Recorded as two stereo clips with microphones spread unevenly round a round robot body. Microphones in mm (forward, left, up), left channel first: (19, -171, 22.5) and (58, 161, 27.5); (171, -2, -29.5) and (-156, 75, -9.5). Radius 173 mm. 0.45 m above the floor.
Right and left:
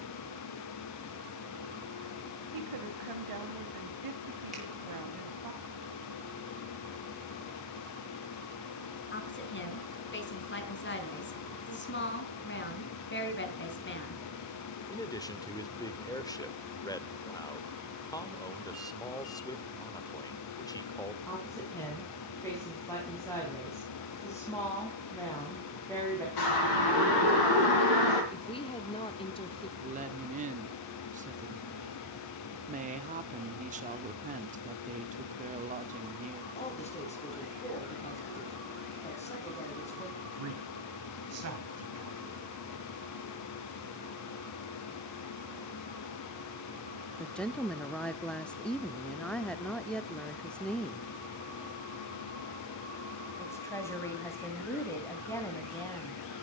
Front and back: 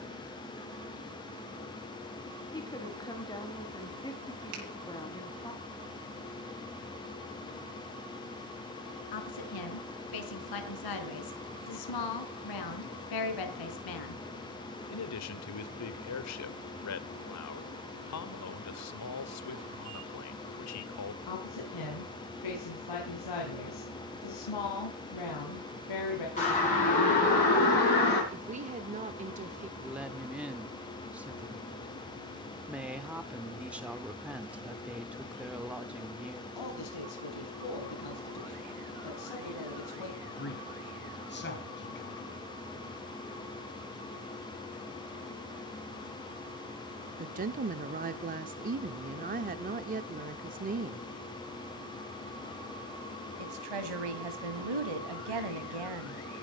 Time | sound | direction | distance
2.5 | a woman speaking | 65° left | 4 m
4.5 | a finger snap | 175° left | 8 m
9.1 | a woman speaking | 40° right | 4 m
14.9 | a man speaking | 20° right | 1.4 m
21.3 | a woman speaking | 15° right | 4 m
26.4 | a siren | 85° right | 9.5 m
28.3 | a woman speaking | 145° right | 1.3 m
29.8 | a woman speaking | 80° left | 1.1 m
36.5 | a man speaking | 25° right | 5.5 m
40.2 | a man speaking | 45° left | 4 m
47.2 | a woman speaking | 175° right | 0.7 m
53.4 | a woman speaking | straight behind | 3 m